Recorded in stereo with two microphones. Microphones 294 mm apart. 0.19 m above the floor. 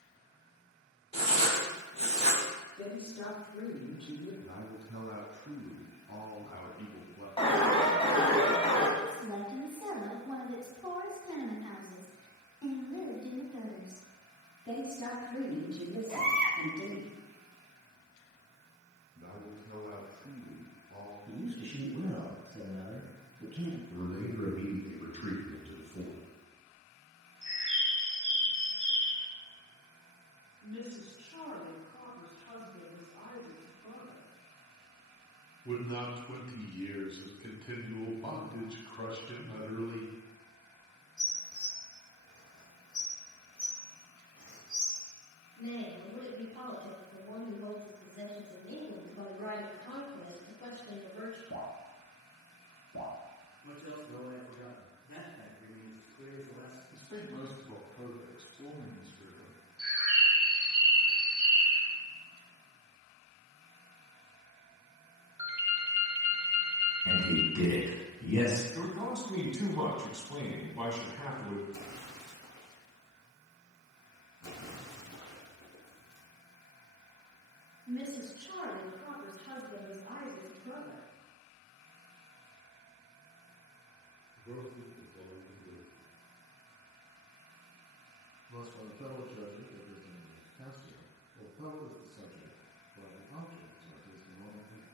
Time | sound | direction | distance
1.1 | writing | 20° right (ahead or behind) | 0.8 m
2.8 | a woman speaking | 20° left (ahead or behind) | 1.9 m
4.4 | a man speaking | 35° right (ahead or behind) | 1.3 m
7.4 | an alarm | 20° left (ahead or behind) | 0.7 m
9.0 | a woman speaking | 15° right (ahead or behind) | 1.1 m
14.7 | a woman speaking | 15° left (ahead or behind) | 1.0 m
16.1 | a baby crying | 5° left (ahead or behind) | 1.7 m
19.1 | a man speaking | 30° right (ahead or behind) | 1.6 m
21.3 | a man speaking | 20° right (ahead or behind) | 1.6 m
23.9 | a man speaking | 25° left (ahead or behind) | 1.2 m
27.4 | a bird | 45° right (ahead or behind) | 1.8 m
30.6 | a woman speaking | 20° left (ahead or behind) | 1.0 m
35.6 | a man speaking | 20° left (ahead or behind) | 1.0 m
41.2 | dishes clattering | 40° left (ahead or behind) | 2 m
45.6 | a woman speaking | 30° left (ahead or behind) | 1.8 m
51.5 | dripping | 50° left (ahead or behind) | 1.5 m
53.6 | a man speaking | 40° left (ahead or behind) | 1.5 m
56.9 | a man speaking | 15° left (ahead or behind) | 1.7 m
59.8 | a bird | 50° left (ahead or behind) | 1.2 m
65.4 | a ringtone | 45° left (ahead or behind) | 0.7 m
67.0 | a man speaking | 30° left (ahead or behind) | 1.5 m
68.7 | a man speaking | centre (ahead or behind) | 1.5 m
71.7 | an explosion | 50° left (ahead or behind) | 1.2 m
77.9 | a woman speaking | 30° right (ahead or behind) | 1.5 m
84.4 | a man speaking | 40° left (ahead or behind) | 1.9 m
88.5 | a man speaking | 20° right (ahead or behind) | 1.5 m